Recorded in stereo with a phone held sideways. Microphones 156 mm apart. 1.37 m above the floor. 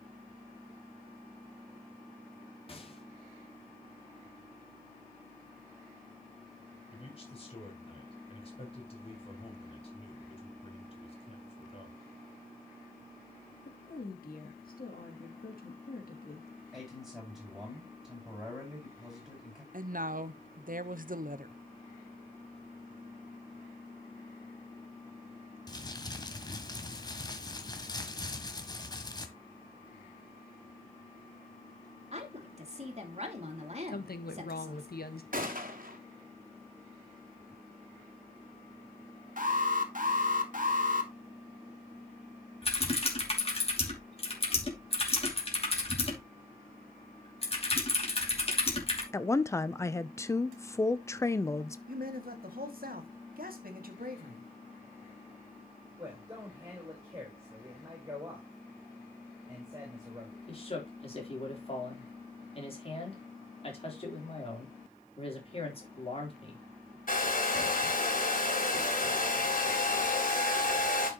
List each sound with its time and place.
2.7 s a gunshot: 35° left (ahead or behind), 1.9 m
6.9 s a man speaking: 35° left (ahead or behind), 5.5 m
13.7 s a woman speaking: 70° left (ahead or behind), 3 m
16.7 s a man speaking: 5° right (ahead or behind), 7.5 m
19.7 s a woman speaking: 60° right (ahead or behind), 0.6 m
25.7 s crumpling: 25° left (ahead or behind), 1.4 m
32.1 s a woman speaking: 45° right (ahead or behind), 2.5 m
33.9 s a woman speaking: 80° left, 1.3 m
35.3 s a gunshot: 60° right (ahead or behind), 2.0 m
39.4 s an alarm: 60° right (ahead or behind), 1.9 m
42.6 s typing on a keyboard: 40° left (ahead or behind), 2.5 m
49.1 s a woman speaking: 15° left (ahead or behind), 0.7 m
51.9 s a man speaking: 70° right (ahead or behind), 2 m
56.0 s a man speaking: 20° right (ahead or behind), 4.5 m
60.5 s a man speaking: 40° left (ahead or behind), 3.5 m
67.1 s a hair dryer: 60° left (ahead or behind), 3.5 m